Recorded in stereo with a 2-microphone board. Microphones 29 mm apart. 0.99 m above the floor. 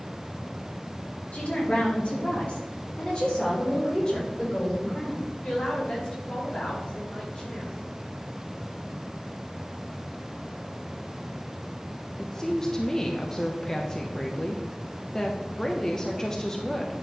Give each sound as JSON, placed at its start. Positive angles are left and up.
{"t": 1.3, "sound": "a woman speaking", "side_deg": 60, "distance_m": 2.5}
{"t": 5.4, "sound": "a woman speaking", "side_deg": 35, "distance_m": 3.0}
{"t": 12.2, "sound": "a woman speaking", "side_deg": 20, "distance_m": 0.7}